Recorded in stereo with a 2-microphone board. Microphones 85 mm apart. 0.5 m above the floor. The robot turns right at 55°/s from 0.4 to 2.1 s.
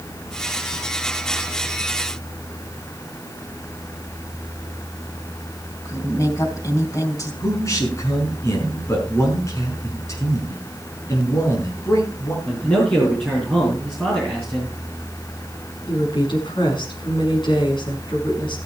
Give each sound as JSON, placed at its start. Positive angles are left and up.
{"t": 5.8, "sound": "a woman speaking", "side_deg": 40, "distance_m": 4.0}
{"t": 7.4, "sound": "a man speaking", "side_deg": 35, "distance_m": 6.0}
{"t": 12.4, "sound": "a man speaking", "side_deg": 10, "distance_m": 5.5}
{"t": 15.9, "sound": "a woman speaking", "side_deg": 70, "distance_m": 5.5}